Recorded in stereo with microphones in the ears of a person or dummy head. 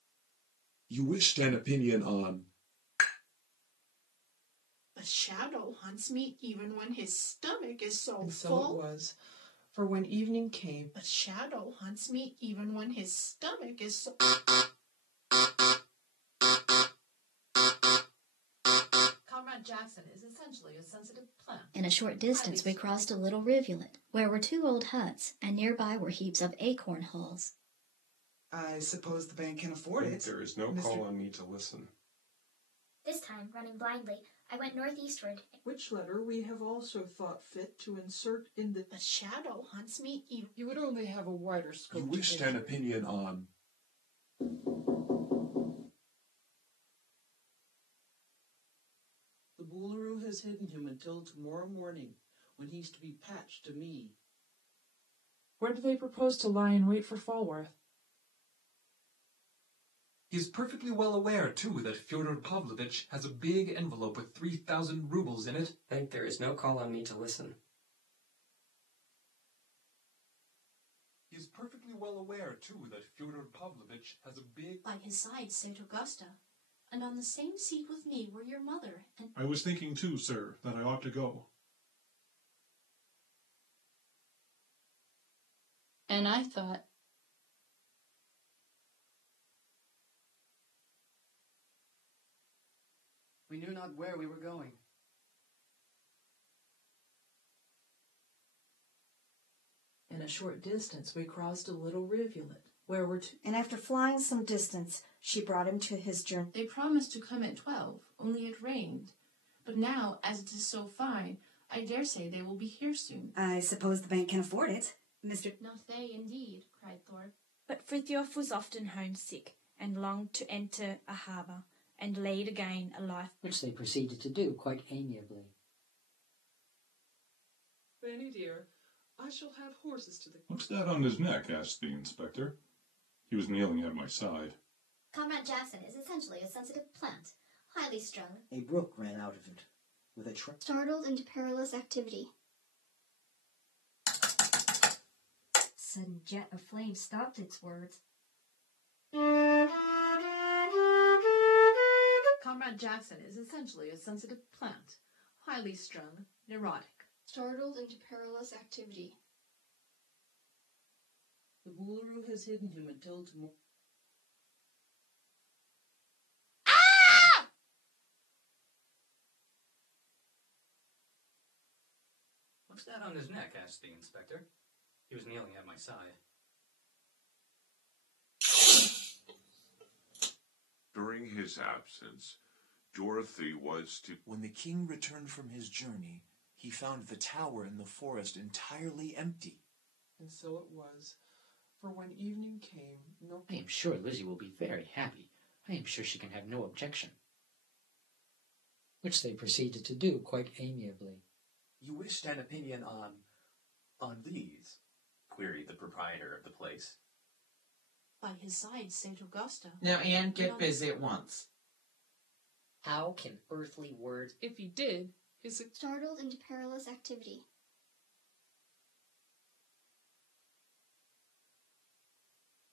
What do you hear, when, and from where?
0.9 s a man speaking: 40° right (ahead or behind), 1.3 m
3.0 s tapping: 70° left (ahead or behind), 0.7 m
5.0 s a woman speaking: 55° right (ahead or behind), 1.1 m
8.2 s a woman speaking: 45° right (ahead or behind), 1.3 m
10.9 s a woman speaking: 30° right (ahead or behind), 0.9 m
14.2 s an alarm: 15° right (ahead or behind), 0.6 m
19.3 s a woman speaking: 65° right (ahead or behind), 1.3 m
21.8 s a woman speaking: 40° right (ahead or behind), 0.5 m
28.5 s a woman speaking: 55° right (ahead or behind), 1.2 m
30.0 s a man speaking: 55° right (ahead or behind), 1.0 m
33.1 s a woman speaking: 55° right (ahead or behind), 1.1 m
35.6 s a woman speaking: 60° left (ahead or behind), 0.7 m
38.9 s a woman speaking: 30° right (ahead or behind), 0.8 m
40.6 s a woman speaking: 45° right (ahead or behind), 0.5 m
41.9 s a man speaking: 35° right (ahead or behind), 0.9 m
44.4 s knocking: 30° left (ahead or behind), 0.5 m
49.6 s a woman speaking: 75° right (ahead or behind), 1.1 m
55.6 s a woman speaking: 10° right (ahead or behind), 0.7 m
60.3 s a man speaking: 65° right (ahead or behind), 1.4 m
65.9 s a man speaking: 60° right (ahead or behind), 1.3 m
71.3 s a man speaking: 5° left (ahead or behind), 0.8 m
74.8 s a woman speaking: 60° right (ahead or behind), 1.1 m
79.4 s a man speaking: 65° right (ahead or behind), 1.4 m
86.1 s a woman speaking: 30° right (ahead or behind), 0.6 m
93.5 s a man speaking: 5° left (ahead or behind), 0.9 m
100.1 s a woman speaking: 30° left (ahead or behind), 0.9 m
103.4 s a woman speaking: 30° left (ahead or behind), 0.6 m
106.5 s a woman speaking: 85° right, 1.2 m
113.4 s a woman speaking: 55° right (ahead or behind), 0.8 m
115.6 s a woman speaking: 75° right (ahead or behind), 1.2 m
117.7 s a woman speaking: 5° right (ahead or behind), 0.6 m
123.4 s a man speaking: 20° left (ahead or behind), 0.7 m
128.0 s a woman speaking: 45° right (ahead or behind), 1.1 m
130.5 s a man speaking: 45° right (ahead or behind), 1.4 m
135.1 s a woman speaking: 65° right (ahead or behind), 1.1 m
138.5 s a man speaking: 25° left (ahead or behind), 0.6 m
140.6 s a woman speaking: 80° right, 0.7 m
144.1 s typing on a keyboard: 75° left (ahead or behind), 0.9 m
145.8 s a woman speaking: 60° left (ahead or behind), 1.2 m
149.1 s a flute: 20° left (ahead or behind), 1.0 m
152.4 s a woman speaking: 50° left (ahead or behind), 0.7 m
157.3 s a woman speaking: 60° right (ahead or behind), 1.2 m
161.7 s a woman speaking: 50° right (ahead or behind), 1.0 m
166.7 s a scream: 5° right (ahead or behind), 0.5 m
172.7 s a man speaking: 70° right (ahead or behind), 1.2 m
178.4 s tape being pulled: 50° right (ahead or behind), 0.9 m
180.9 s a man speaking: 70° left (ahead or behind), 0.6 m
184.3 s a man speaking: 55° right (ahead or behind), 0.5 m
190.2 s a woman speaking: 25° right (ahead or behind), 1.1 m
193.5 s a man speaking: 45° right (ahead or behind), 0.5 m
199.0 s a man speaking: 25° right (ahead or behind), 0.8 m
201.8 s a man speaking: 15° left (ahead or behind), 0.9 m
208.2 s a woman speaking: 45° right (ahead or behind), 0.8 m
209.8 s a woman speaking: 75° right (ahead or behind), 1.2 m
212.8 s a man speaking: 20° right (ahead or behind), 0.8 m
214.4 s a woman speaking: 35° right (ahead or behind), 0.6 m
215.8 s a woman speaking: 55° right (ahead or behind), 0.7 m